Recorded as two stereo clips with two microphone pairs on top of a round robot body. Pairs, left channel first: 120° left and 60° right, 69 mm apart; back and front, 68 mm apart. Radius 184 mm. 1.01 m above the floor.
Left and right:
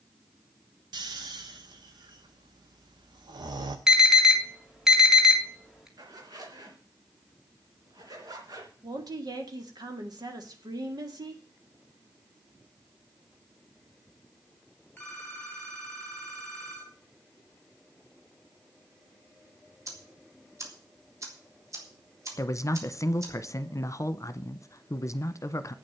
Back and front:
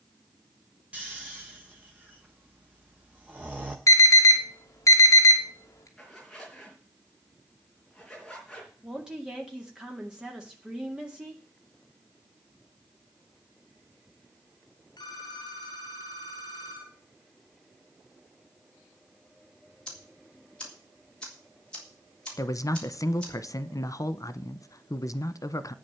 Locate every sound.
0.9 s snoring: 70° right, 0.8 m
3.9 s an alarm: 140° right, 3 m
6.0 s a zipper: 90° right, 2.5 m
8.8 s a woman speaking: 80° right, 2 m
15.0 s a phone ringing: 170° right, 3 m
19.9 s ticking: 100° right, 3.5 m
22.4 s a man speaking: 155° left, 1.2 m